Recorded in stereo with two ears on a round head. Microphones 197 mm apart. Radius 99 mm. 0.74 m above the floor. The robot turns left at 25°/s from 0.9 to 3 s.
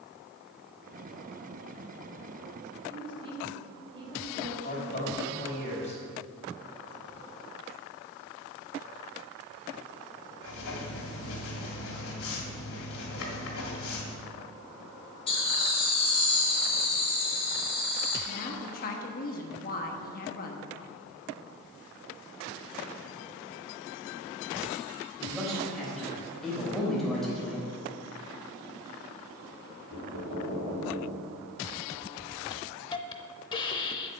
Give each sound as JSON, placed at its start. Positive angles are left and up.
{"t": 2.9, "sound": "a woman speaking", "side_deg": -20, "distance_m": 2.0}
{"t": 4.6, "sound": "a man speaking", "side_deg": 30, "distance_m": 4.0}
{"t": 10.4, "sound": "writing", "side_deg": 70, "distance_m": 2.5}
{"t": 15.3, "sound": "laughter", "side_deg": 25, "distance_m": 3.0}
{"t": 18.3, "sound": "a woman speaking", "side_deg": 40, "distance_m": 1.2}
{"t": 25.2, "sound": "a man speaking", "side_deg": 0, "distance_m": 3.5}
{"t": 29.9, "sound": "knocking", "side_deg": -65, "distance_m": 4.5}
{"t": 32.5, "sound": "a hiss", "side_deg": 20, "distance_m": 0.7}